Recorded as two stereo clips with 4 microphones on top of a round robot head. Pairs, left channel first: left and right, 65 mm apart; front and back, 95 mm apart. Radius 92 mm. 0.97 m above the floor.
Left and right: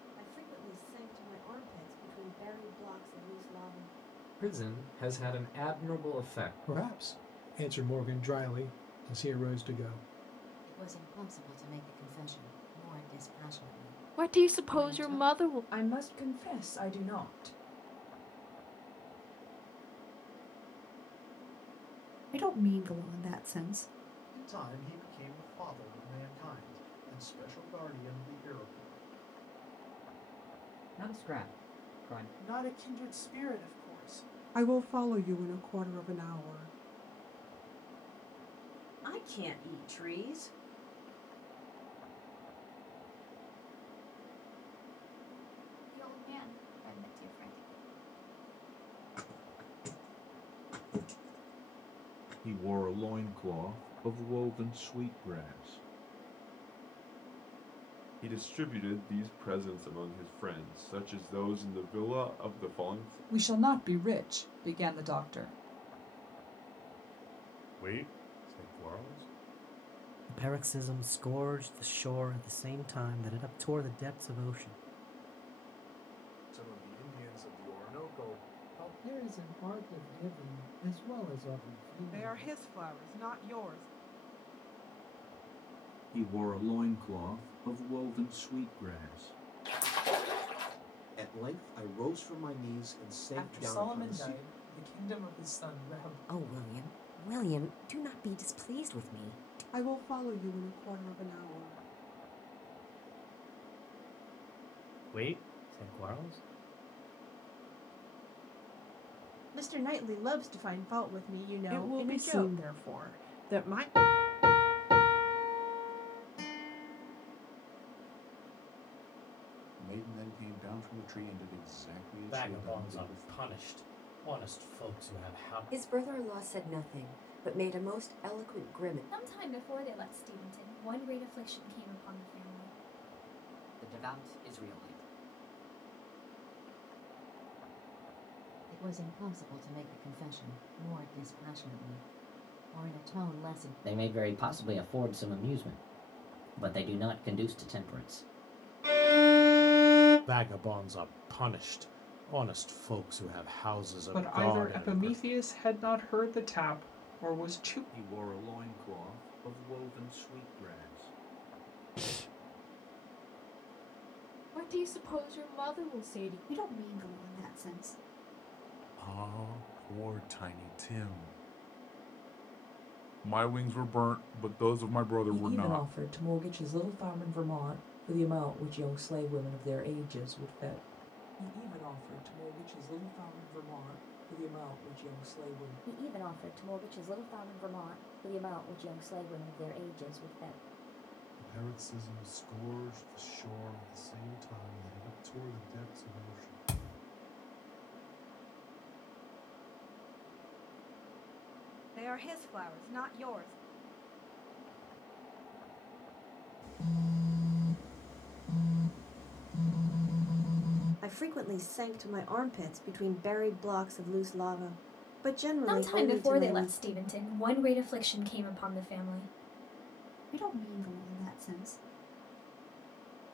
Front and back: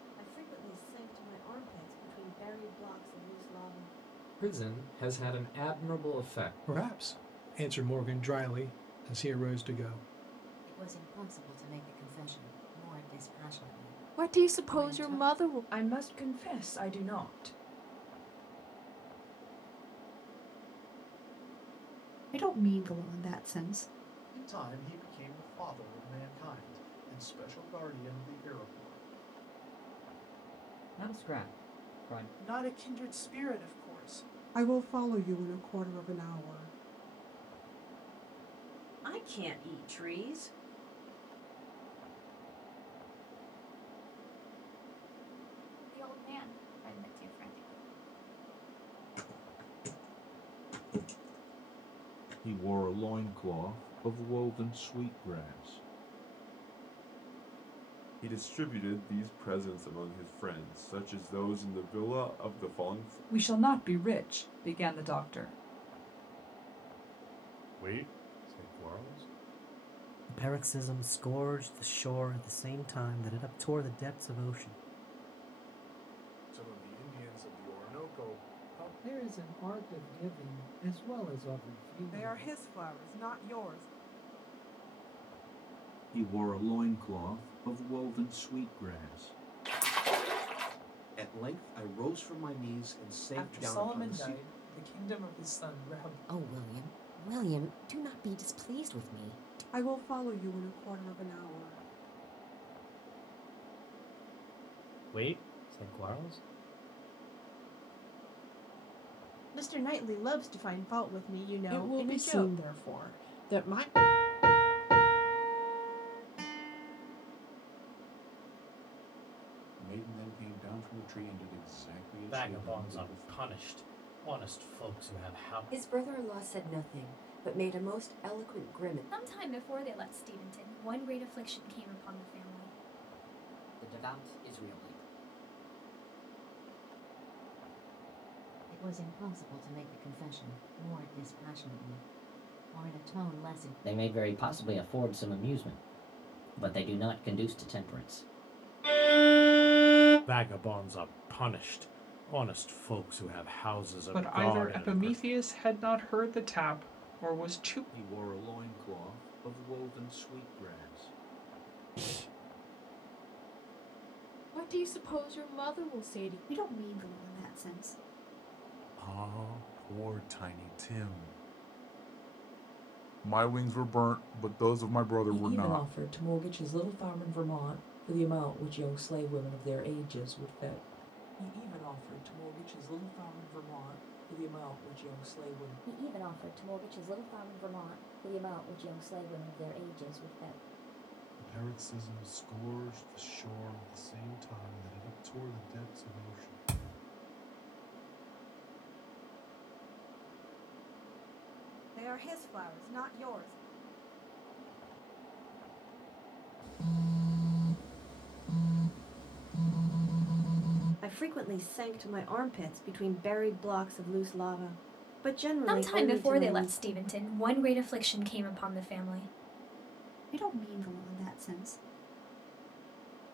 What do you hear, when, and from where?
0.2 s a woman speaking: 45° right, 1.4 m
4.4 s a man speaking: 30° left, 1.4 m
6.7 s a man speaking: 85° left, 0.6 m
10.7 s a woman speaking: 115° left, 1.4 m
14.2 s a woman speaking: 145° right, 0.5 m
15.7 s a woman speaking: 80° left, 1.9 m
22.3 s a woman speaking: 70° right, 0.9 m
24.3 s a man speaking: 55° left, 1.9 m
31.0 s a man speaking: 25° left, 0.9 m
32.4 s a woman speaking: 85° left, 1.8 m
34.5 s a woman speaking: 130° right, 0.7 m
39.0 s a woman speaking: 115° left, 1.4 m
45.9 s a woman speaking: 70° left, 2 m
49.2 s a thud: 5° right, 1.2 m
52.4 s a man speaking: 15° right, 0.5 m
58.2 s a man speaking: 40° right, 0.8 m
63.3 s a woman speaking: 75° right, 0.7 m
67.8 s a man speaking: 130° left, 0.7 m
70.3 s a man speaking: 55° right, 0.5 m
76.5 s a man speaking: 115° left, 1.5 m
79.0 s a man speaking: 75° left, 1.2 m
82.1 s a woman speaking: 35° right, 0.6 m
86.1 s a man speaking: 55° left, 2.5 m
89.7 s a splash: 80° left, 0.8 m
91.2 s a man speaking: 75° left, 1.5 m
93.3 s a woman speaking: 55° left, 1.8 m
96.3 s a woman speaking: 135° left, 0.6 m
99.7 s a woman speaking: 65° left, 1.6 m
105.1 s a man speaking: 30° left, 0.7 m
109.5 s a woman speaking: 55° right, 0.7 m
111.7 s a woman speaking: 30° right, 0.6 m
114.0 s a piano: 65° right, 0.7 m
116.4 s a guitar: 100° left, 1.2 m
119.8 s a man speaking: 120° right, 0.8 m
122.3 s a man speaking: 110° left, 2.0 m
125.7 s a woman speaking: 120° right, 1.3 m
129.1 s a woman speaking: 90° left, 2.0 m
133.8 s a man speaking: 10° right, 1.1 m
138.7 s a woman speaking: 120° right, 0.6 m
143.8 s a man speaking: 55° right, 0.8 m
148.8 s a violin: 70° right, 1.2 m
150.3 s a man speaking: 70° right, 0.5 m
154.1 s a woman speaking: 95° left, 1.5 m
157.9 s a man speaking: 35° left, 1.3 m
162.0 s breathing: 170° left, 0.9 m
164.5 s a woman speaking: 30° left, 1.6 m
166.5 s a woman speaking: 35° left, 1.2 m
169.0 s a man speaking: 125° left, 0.8 m
173.2 s a man speaking: 40° left, 0.5 m
175.3 s a woman speaking: 35° right, 1.5 m
181.4 s a woman speaking: 70° left, 2 m
185.9 s a woman speaking: 145° left, 1.0 m
191.4 s a man speaking: 100° left, 2 m
196.7 s a thud: 120° left, 1.8 m
202.0 s a woman speaking: 155° right, 0.9 m
206.6 s a phone buzzing: 40° left, 1.2 m
211.0 s a woman speaking: 110° right, 1.0 m
215.7 s a woman speaking: 90° left, 1.6 m
220.3 s a woman speaking: 90° left, 2 m